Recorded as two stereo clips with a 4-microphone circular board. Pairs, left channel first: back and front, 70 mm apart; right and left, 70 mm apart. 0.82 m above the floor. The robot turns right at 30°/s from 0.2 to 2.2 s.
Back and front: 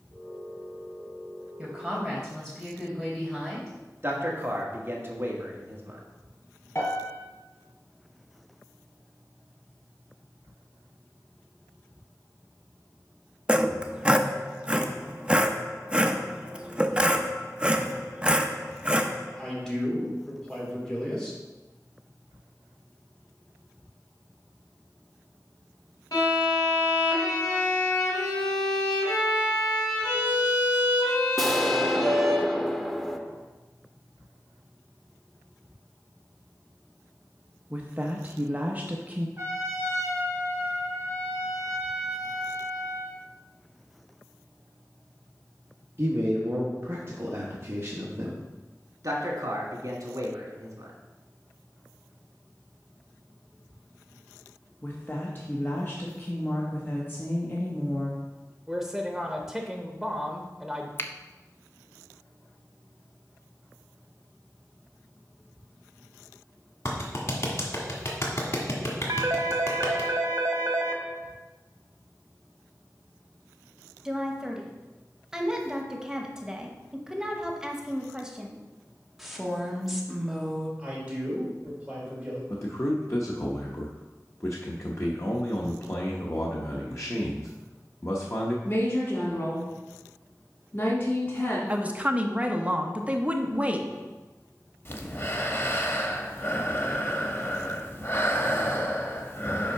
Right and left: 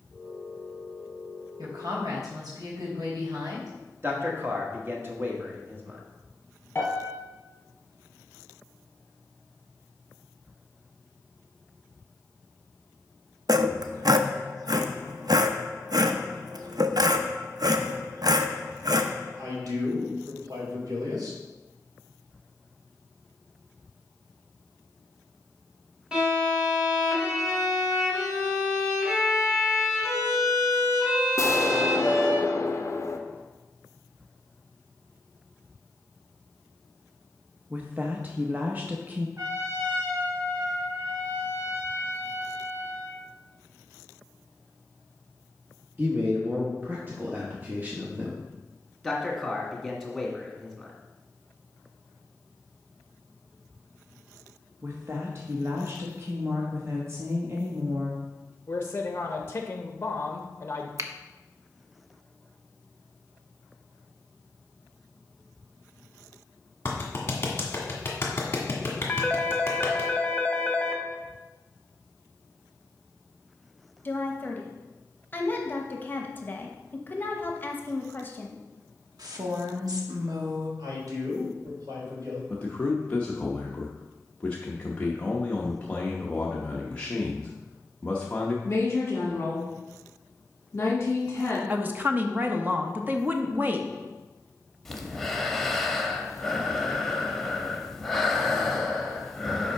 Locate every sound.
1.6 s a woman speaking: 75° left, 3.5 m; by 3.7 s 95° left, 3.5 m
4.0 s a man speaking: 45° left, 1.4 m
6.8 s a piano: 140° right, 2.0 m
13.5 s sawing: 75° left, 0.6 m
19.4 s a man speaking: 100° left, 2.5 m
26.1 s a violin: 170° left, 3 m
31.4 s an explosion: 95° right, 0.5 m
37.7 s a woman speaking: 45° left, 0.6 m
39.4 s a trumpet: 50° left, 2.5 m
46.0 s a man speaking: 40° left, 1.1 m
49.0 s a man speaking: straight ahead, 1.7 m
54.8 s a woman speaking: 130° left, 1.0 m
58.7 s a man speaking: 85° right, 0.7 m
61.0 s a finger snap: 125° left, 0.5 m
66.8 s a clap: 140° right, 1.7 m
69.1 s a phone ringing: 20° right, 0.9 m
74.0 s a woman speaking: 70° right, 0.9 m
79.2 s a woman speaking: 90° left, 1.3 m
80.8 s a man speaking: 75° left, 3.5 m
82.5 s a man speaking: 155° right, 0.7 m
88.7 s a woman speaking: 140° right, 1.7 m
91.7 s a woman speaking: 55° left, 0.7 m
94.8 s breathing: 170° right, 0.7 m